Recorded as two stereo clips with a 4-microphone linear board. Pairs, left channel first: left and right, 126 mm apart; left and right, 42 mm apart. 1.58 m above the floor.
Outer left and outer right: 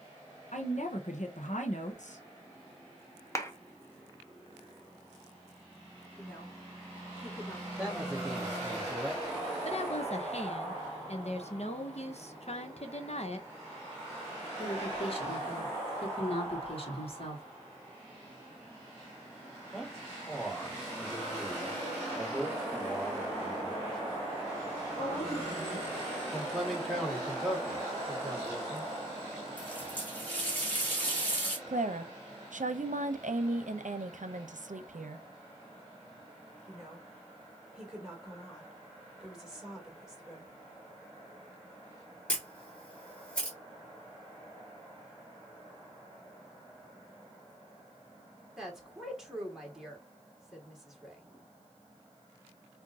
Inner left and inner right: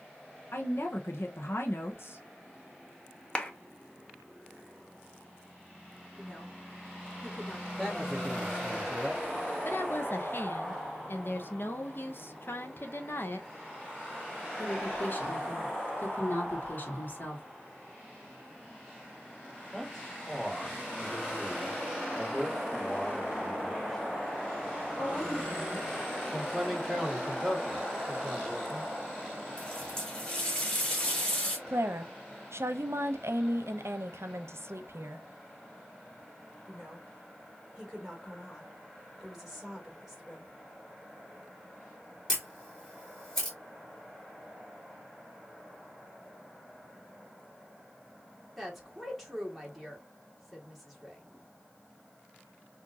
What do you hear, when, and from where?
0.5 s a woman speaking: 70° left (ahead or behind), 0.8 m
3.4 s a clap: 25° left (ahead or behind), 0.9 m
6.2 s a woman speaking: 5° left (ahead or behind), 2.5 m
7.8 s a woman speaking: 5° right (ahead or behind), 1.1 m
9.7 s a woman speaking: 55° left (ahead or behind), 0.8 m
14.6 s a woman speaking: 50° left (ahead or behind), 1.7 m
19.7 s a man speaking: 10° left (ahead or behind), 2.5 m
25.0 s a woman speaking: 15° left (ahead or behind), 2.5 m
26.3 s a man speaking: centre (ahead or behind), 1.8 m
29.6 s a running tap: 15° left (ahead or behind), 2 m
31.7 s a woman speaking: 85° right, 0.7 m
36.7 s a woman speaking: 5° right (ahead or behind), 2.5 m
42.3 s a camera shutter: 10° left (ahead or behind), 3 m
48.6 s a woman speaking: 5° right (ahead or behind), 1.8 m